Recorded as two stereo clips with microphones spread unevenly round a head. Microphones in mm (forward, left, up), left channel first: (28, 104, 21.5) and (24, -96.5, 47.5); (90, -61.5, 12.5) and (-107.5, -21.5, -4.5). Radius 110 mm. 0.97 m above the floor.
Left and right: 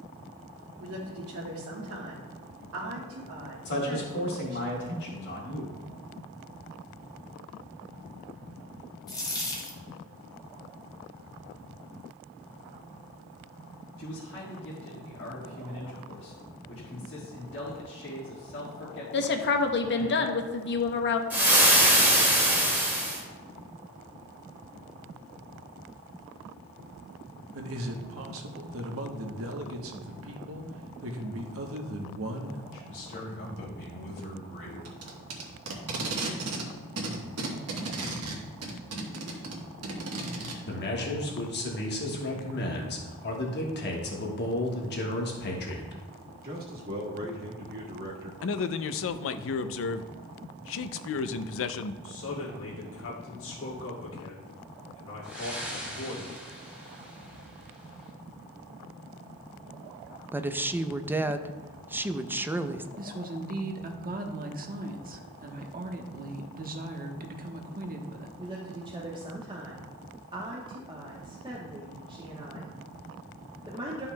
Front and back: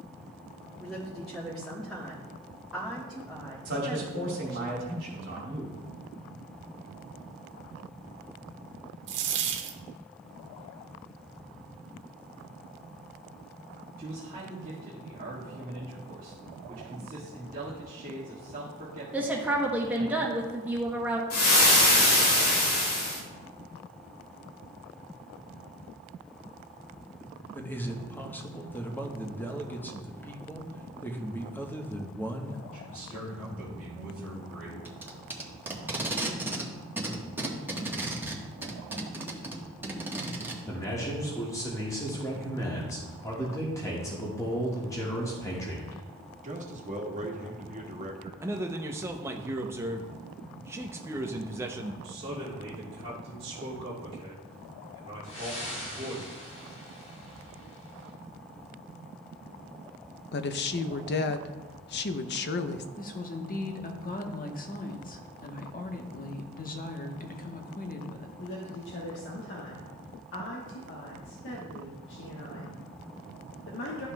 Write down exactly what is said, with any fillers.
We looked at each other some time, eye to eye. Such as forcing my attentions on you. She was highly gifted in the art of human intercourse, which consists in delicate shades of self-forgetfulness. This had probably been done with the view of a route. But is it possible that among the delegates of the people, there can be other than one? She was staring up at me with her grave. The measures which Sunesis recommends are the dictates of a bold and generous patriot. Just as well rate him to be a director. Another than yourself might here observe, Shakespeare is in possession. Suddenly the captain spoke up again, and I thought it would. But if she were dead, she would surely... This was indeed a godlike science, and I ardently desired to become acquainted with it. We looked at each other some time, eye to eye, steadily, she and I. But my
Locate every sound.
0.8 s a woman speaking: 105° right, 1.4 m
3.6 s a man speaking: 125° left, 2.5 m
9.1 s a dropped coin: 165° left, 0.8 m
14.0 s a man speaking: 115° left, 1.8 m
19.1 s a woman speaking: 90° left, 0.8 m
21.3 s frying: 10° right, 2 m
27.5 s a man speaking: 95° right, 1.0 m
32.7 s a man speaking: 75° left, 2.5 m
34.9 s tape being pulled: 110° right, 1.3 m
40.7 s a man speaking: 65° left, 1.3 m
46.4 s a man speaking: 140° right, 1.5 m
48.4 s a man speaking: 90° left, 0.5 m
52.0 s a man speaking: 105° left, 2 m
55.2 s breathing: straight ahead, 2.5 m
60.3 s a woman speaking: 5° right, 0.5 m
63.0 s a woman speaking: 50° right, 1.0 m
68.4 s a woman speaking: 25° right, 1.0 m